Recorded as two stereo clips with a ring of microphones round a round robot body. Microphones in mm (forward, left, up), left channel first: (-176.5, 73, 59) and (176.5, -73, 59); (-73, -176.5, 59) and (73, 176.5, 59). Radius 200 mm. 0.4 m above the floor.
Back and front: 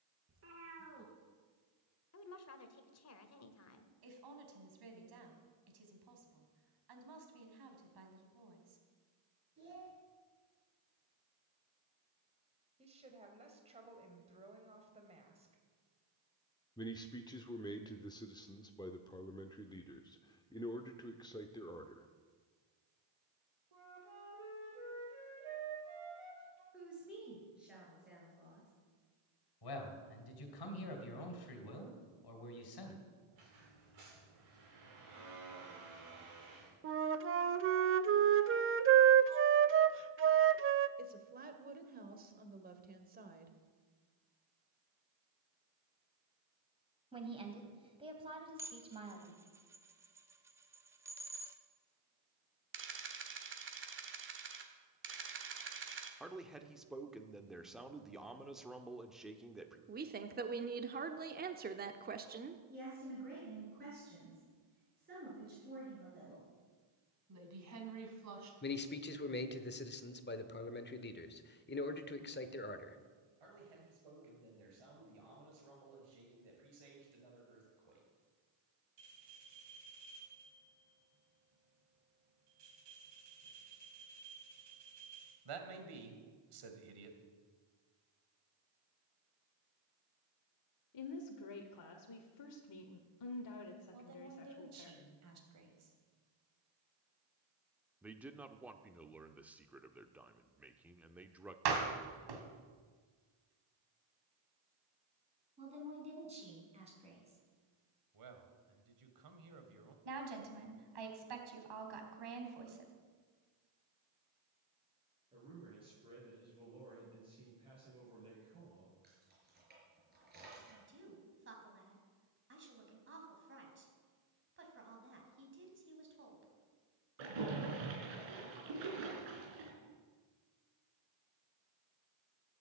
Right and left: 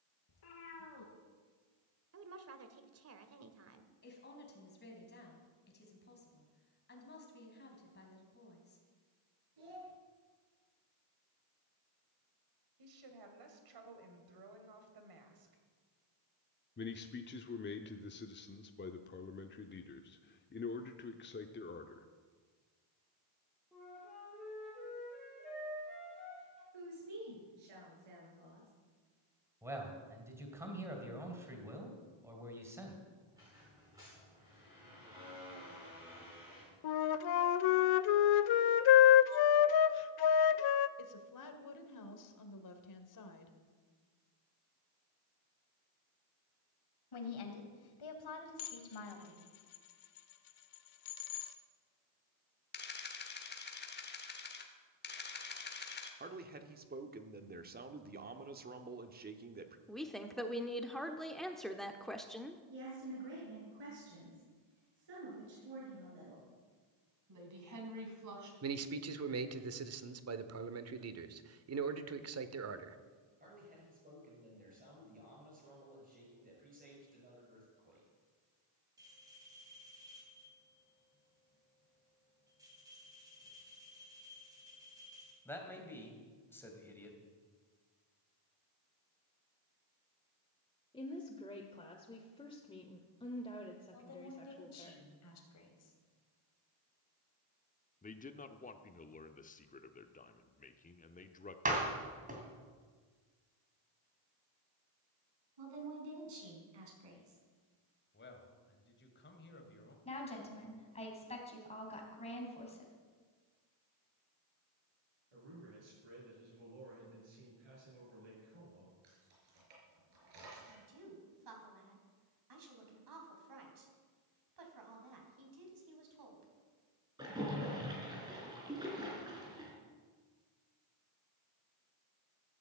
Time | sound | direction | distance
0.3 | a cat meowing | 80° right | 3.5 m
2.1 | a woman speaking | 115° left | 1.5 m
4.0 | a woman speaking | 50° right | 3.5 m
9.6 | a child speaking | 40° left | 8 m
12.8 | a woman speaking | 50° left | 2.5 m
16.8 | a man speaking | 135° right | 0.9 m
23.7 | a flute | 25° right | 5.5 m
26.7 | a woman speaking | 65° left | 7 m
29.6 | a man speaking | 150° left | 3 m
33.3 | a squeak | 15° right | 7 m
36.8 | a flute | 80° right | 0.6 m
41.0 | a woman speaking | 85° right | 1.9 m
47.1 | a woman speaking | 100° right | 3 m
48.6 | dishes clattering | 105° right | 1.1 m
52.7 | a camera shutter | 65° right | 1.8 m
56.2 | a man speaking | 65° left | 1.1 m
59.9 | a woman speaking | 25° right | 1.0 m
62.7 | a woman speaking | 45° left | 6.5 m
67.3 | a woman speaking | 25° left | 3.5 m
68.6 | a man speaking | 105° left | 1.1 m
73.4 | a man speaking | straight ahead | 7 m
79.0 | a bell | 15° right | 3.5 m
85.5 | a man speaking | 30° right | 2.5 m
90.9 | a woman speaking | 175° left | 1.3 m
93.9 | a woman speaking | 65° right | 3 m
98.0 | a man speaking | 100° right | 0.8 m
101.7 | a door slam | straight ahead | 3 m
105.6 | a woman speaking | 50° left | 4.5 m
108.1 | a man speaking | 50° right | 2.5 m
110.0 | a woman speaking | 40° right | 3.5 m
115.3 | a man speaking | 55° left | 9 m
119.0 | keys jangling | 45° left | 5 m
120.6 | a woman speaking | 35° left | 4 m
127.2 | a splash | 10° right | 3.5 m